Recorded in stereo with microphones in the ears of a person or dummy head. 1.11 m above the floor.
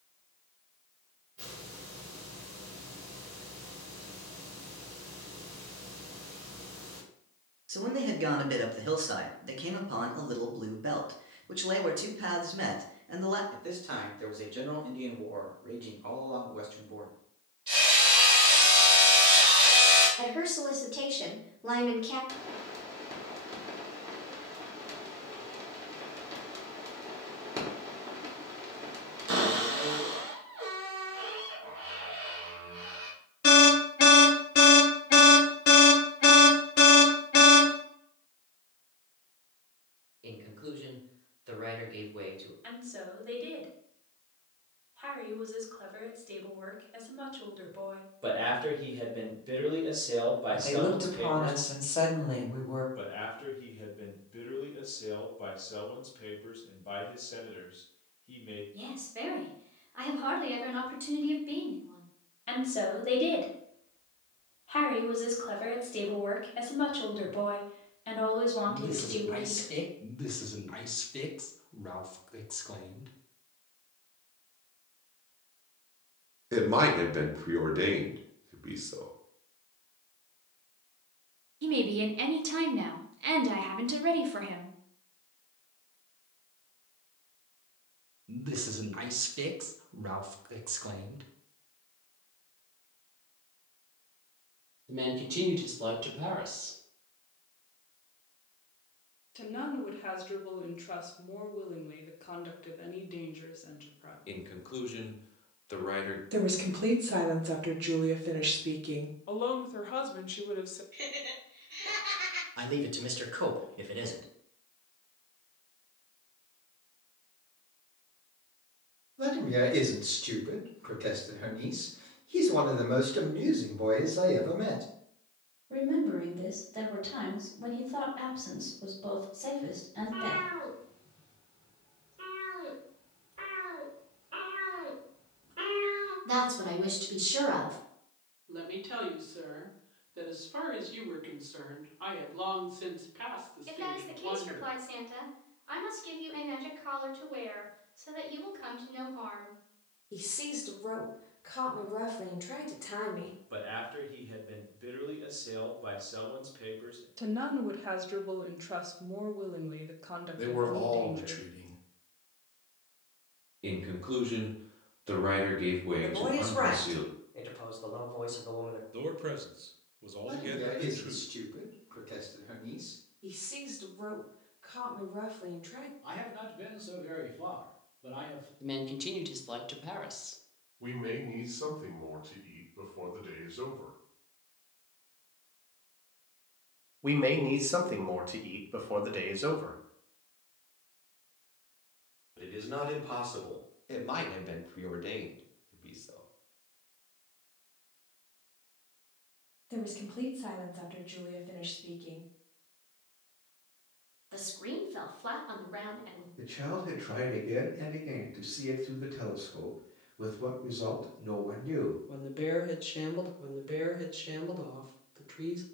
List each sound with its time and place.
1.4 s a hiss: 35° right (ahead or behind), 1.2 m
7.7 s a man speaking: 55° right (ahead or behind), 0.7 m
13.5 s a man speaking: 75° right (ahead or behind), 1.4 m
17.7 s hammering: 25° right (ahead or behind), 1.4 m
20.2 s a woman speaking: centre (ahead or behind), 1.2 m
22.3 s a pop: 20° right (ahead or behind), 1.1 m
29.3 s a cupboard door: 75° right (ahead or behind), 0.9 m
33.4 s an alarm: 55° left (ahead or behind), 0.8 m
40.2 s a man speaking: 55° right (ahead or behind), 1.2 m
42.6 s a woman speaking: 15° right (ahead or behind), 1.4 m
48.2 s a man speaking: 25° right (ahead or behind), 1.4 m
50.5 s a woman speaking: 30° left (ahead or behind), 1.0 m
53.0 s a man speaking: 35° left (ahead or behind), 1.0 m
58.7 s a woman speaking: 15° right (ahead or behind), 1.1 m
62.5 s a woman speaking: 35° left (ahead or behind), 1.1 m
68.7 s a man speaking: 45° left (ahead or behind), 1.0 m
70.0 s a man speaking: centre (ahead or behind), 0.7 m
76.5 s a man speaking: 20° right (ahead or behind), 0.6 m
81.6 s a woman speaking: 55° right (ahead or behind), 0.6 m
88.3 s a man speaking: 75° right (ahead or behind), 0.7 m
94.9 s a woman speaking: 55° right (ahead or behind), 2.0 m
99.3 s a woman speaking: 35° left (ahead or behind), 0.8 m
104.3 s a man speaking: 40° left (ahead or behind), 0.9 m
106.3 s a woman speaking: 55° right (ahead or behind), 0.8 m
109.3 s a woman speaking: 55° left (ahead or behind), 0.5 m
110.9 s laughter: 45° right (ahead or behind), 1.1 m
112.6 s a man speaking: 75° right (ahead or behind), 0.8 m
119.2 s a man speaking: 55° right (ahead or behind), 1.8 m
125.7 s a woman speaking: 30° right (ahead or behind), 2 m
130.0 s a cat meowing: 35° right (ahead or behind), 1.9 m
136.2 s a woman speaking: 65° right (ahead or behind), 1.1 m
138.5 s a woman speaking: 85° right, 1.9 m
143.7 s a woman speaking: 65° right (ahead or behind), 2 m
150.1 s a woman speaking: 15° left (ahead or behind), 0.9 m
153.5 s a man speaking: 75° right (ahead or behind), 1.1 m
157.2 s a woman speaking: 20° right (ahead or behind), 0.6 m
160.4 s a man speaking: 25° left (ahead or behind), 0.6 m
163.6 s a man speaking: 35° right (ahead or behind), 0.7 m
166.0 s a man speaking: 20° left (ahead or behind), 1.0 m
168.9 s a man speaking: 55° right (ahead or behind), 0.6 m
170.2 s a man speaking: 35° right (ahead or behind), 1.6 m
173.2 s a woman speaking: 35° right (ahead or behind), 1.5 m
176.0 s a man speaking: 30° right (ahead or behind), 1.0 m
178.6 s a woman speaking: centre (ahead or behind), 0.7 m
180.8 s a man speaking: 70° right (ahead or behind), 1.5 m
187.0 s a man speaking: 15° right (ahead or behind), 0.7 m
192.4 s a man speaking: 5° right (ahead or behind), 1.6 m
193.9 s a man speaking: 40° left (ahead or behind), 1.0 m
199.7 s a woman speaking: 15° left (ahead or behind), 1.2 m
204.3 s a woman speaking: 80° right, 1.3 m
206.4 s a man speaking: 40° right (ahead or behind), 1.8 m
212.1 s a woman speaking: 30° left (ahead or behind), 0.6 m
213.4 s a woman speaking: 30° right (ahead or behind), 1.5 m